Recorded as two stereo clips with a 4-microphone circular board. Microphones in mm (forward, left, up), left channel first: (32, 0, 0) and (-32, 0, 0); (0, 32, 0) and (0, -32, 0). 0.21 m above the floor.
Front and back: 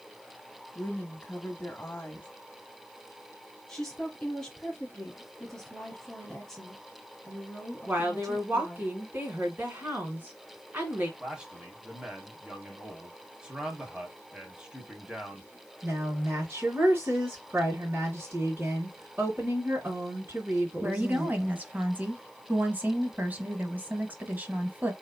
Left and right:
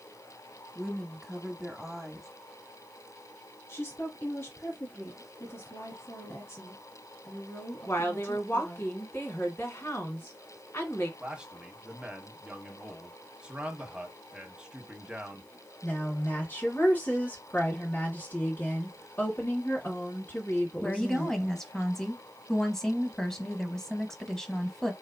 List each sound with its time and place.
0.8 s a woman speaking: 5° left, 1.0 m
3.7 s a woman speaking: 75° left, 1.3 m
7.9 s a woman speaking: 125° left, 2 m
11.2 s a man speaking: 130° right, 1.2 m
15.8 s a woman speaking: 125° left, 2 m
20.8 s a woman speaking: 165° left, 1.0 m